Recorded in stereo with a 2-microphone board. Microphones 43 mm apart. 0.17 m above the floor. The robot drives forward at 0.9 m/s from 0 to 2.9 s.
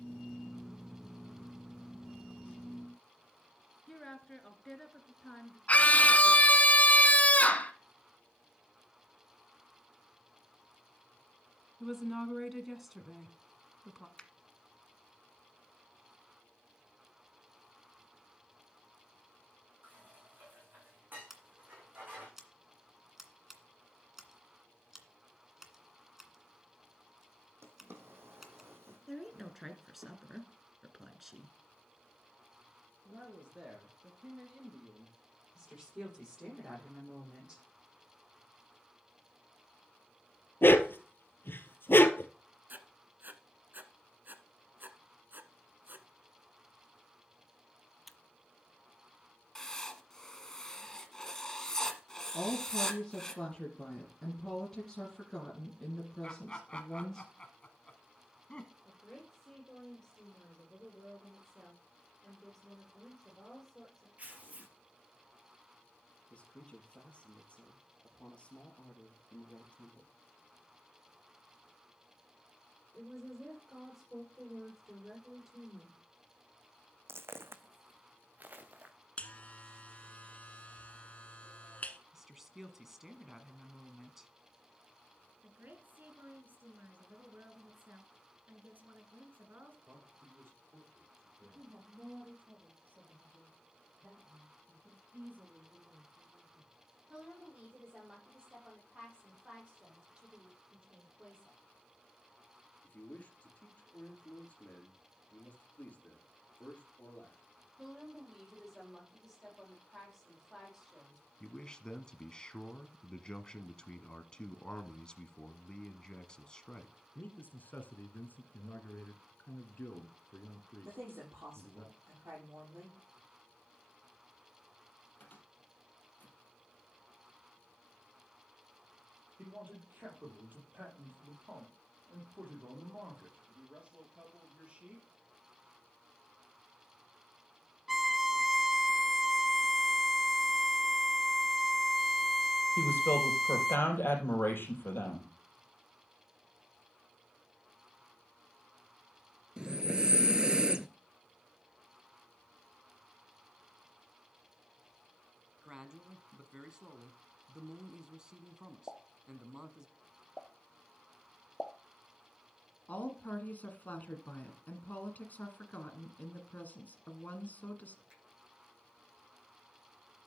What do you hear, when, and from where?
3.9 s a woman speaking: 10° left (ahead or behind), 2.0 m
5.7 s a scream: 40° left (ahead or behind), 1.5 m
11.8 s a woman speaking: 5° right (ahead or behind), 1.2 m
14.2 s a finger snap: 25° left (ahead or behind), 1.1 m
19.8 s dishes clattering: 45° right (ahead or behind), 7.5 m
21.3 s scissors: 10° right (ahead or behind), 2 m
27.6 s a drawer: 70° right (ahead or behind), 2.5 m
29.1 s a woman speaking: 5° right (ahead or behind), 1.7 m
33.0 s a man speaking: 20° right (ahead or behind), 3 m
35.5 s a woman speaking: 20° right (ahead or behind), 7.5 m
40.6 s a dog barking: 60° left (ahead or behind), 1.1 m
42.7 s writing: 50° right (ahead or behind), 1.1 m
48.1 s a camera shutter: centre (ahead or behind), 0.7 m
49.5 s writing: 10° left (ahead or behind), 1.4 m
52.3 s a woman speaking: 10° left (ahead or behind), 2.5 m
56.2 s laughter: 25° left (ahead or behind), 1.1 m
58.9 s a woman speaking: 10° left (ahead or behind), 4 m
64.2 s tearing paper: 35° right (ahead or behind), 4 m
66.3 s a man speaking: 30° left (ahead or behind), 3 m
72.9 s a woman speaking: 5° right (ahead or behind), 6.5 m
77.1 s footsteps: 80° right, 0.6 m; by 79.0 s 40° right (ahead or behind), 1.7 m
79.2 s a buzzer: 35° left (ahead or behind), 1.0 m
82.1 s a woman speaking: 10° right (ahead or behind), 1.3 m
85.4 s a woman speaking: 50° right (ahead or behind), 2.5 m
89.8 s a man speaking: 55° right (ahead or behind), 6 m
91.4 s a woman speaking: 50° right (ahead or behind), 4.5 m
97.1 s a woman speaking: 30° right (ahead or behind), 7 m
102.8 s a man speaking: 35° left (ahead or behind), 3.5 m
107.8 s a woman speaking: 15° right (ahead or behind), 7.5 m
111.4 s a man speaking: 20° left (ahead or behind), 1.1 m
117.2 s a man speaking: 45° left (ahead or behind), 1.8 m
120.8 s a woman speaking: 75° right (ahead or behind), 6 m
125.2 s a cupboard door: 50° left (ahead or behind), 3 m
129.4 s a man speaking: 45° right (ahead or behind), 5.5 m
133.5 s a man speaking: 25° right (ahead or behind), 4.5 m
137.9 s a violin: 5° right (ahead or behind), 1.2 m
142.8 s a woman speaking: 60° left (ahead or behind), 4 m
149.6 s breathing: 25° right (ahead or behind), 0.6 m
155.6 s a man speaking: 20° right (ahead or behind), 1.1 m
158.9 s a pop: 30° left (ahead or behind), 0.6 m
162.9 s a woman speaking: 40° left (ahead or behind), 1.7 m
168.1 s a finger snap: 30° right (ahead or behind), 7 m